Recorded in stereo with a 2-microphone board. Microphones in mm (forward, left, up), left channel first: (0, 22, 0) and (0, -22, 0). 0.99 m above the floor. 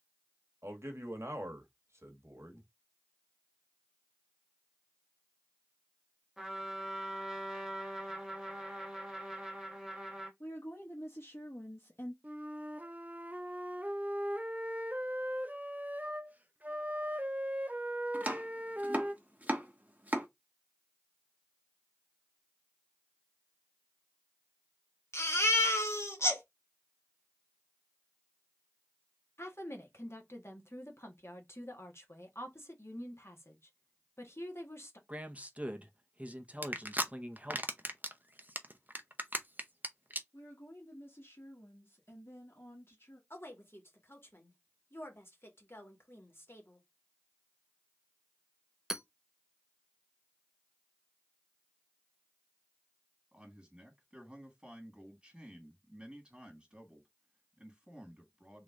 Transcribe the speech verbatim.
I'll give you an hour, said Board. We are going to Missus Sherwin's and... Half a minute conducted them through the pump yard to the archway opposite Union Passage, but here they were stopped. Graham stood, his intelligence clinging helplessly. We are going to Missus Sherwin's and then on to church. Away with you to the coachman. You're best fit to go and clean the stable. On his neck there hung a fine gold chain, many times doubled, and formed of broad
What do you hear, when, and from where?
0.6 s a man speaking: 85° right, 1.2 m
6.4 s a trumpet: 10° right (ahead or behind), 1.5 m
10.4 s a woman speaking: 65° left (ahead or behind), 1.0 m
12.2 s a flute: 30° right (ahead or behind), 0.6 m
18.1 s chopping: 30° right (ahead or behind), 1.2 m
25.1 s a baby crying: 80° left, 1.4 m
29.4 s a woman speaking: 70° left (ahead or behind), 1.4 m
35.1 s a man speaking: 30° right (ahead or behind), 1.0 m
36.6 s crushing: 40° right (ahead or behind), 0.7 m
40.3 s a woman speaking: 65° left (ahead or behind), 2 m
43.3 s a woman speaking: 60° left (ahead or behind), 2 m
48.9 s hammering: 15° right (ahead or behind), 0.8 m
53.3 s a man speaking: 15° right (ahead or behind), 2 m